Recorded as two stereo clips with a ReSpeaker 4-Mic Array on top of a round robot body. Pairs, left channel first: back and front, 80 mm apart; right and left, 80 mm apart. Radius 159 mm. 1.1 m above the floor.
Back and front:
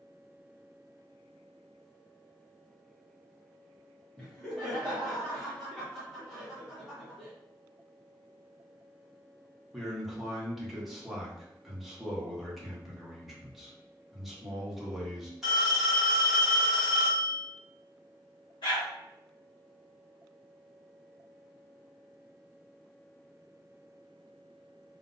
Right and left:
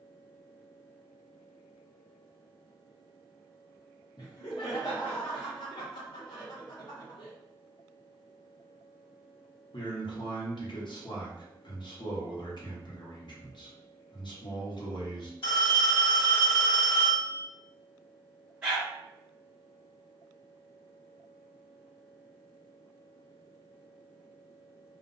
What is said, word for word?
We are inclined to get slack and slow with our camping arrangements, and small delays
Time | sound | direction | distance
4.2 | laughter | 95° right | 0.7 m
9.7 | a man speaking | 85° right | 1.0 m
15.4 | a phone ringing | 85° right | 1.0 m
18.6 | a dog barking | 170° left | 1.2 m